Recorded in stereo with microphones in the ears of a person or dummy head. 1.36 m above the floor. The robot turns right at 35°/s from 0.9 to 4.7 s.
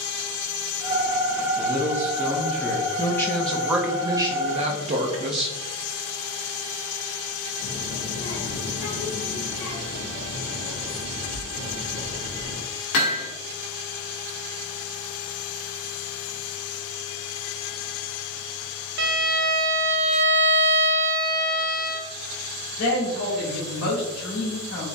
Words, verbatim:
The little stone church. No chance of recognition in that darkness. Then told him his most dreamy home.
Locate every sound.
1.6 s a man speaking: 30° right, 2 m; by 2.9 s 20° left, 2 m
3.0 s a woman speaking: 160° left, 0.8 m; by 5.5 s 140° right, 0.8 m
7.6 s a child speaking: 80° left, 1.8 m
12.9 s hammering: 55° left (ahead or behind), 1.4 m
19.0 s a violin: 55° right (ahead or behind), 0.8 m
22.8 s a woman speaking: 80° left, 2 m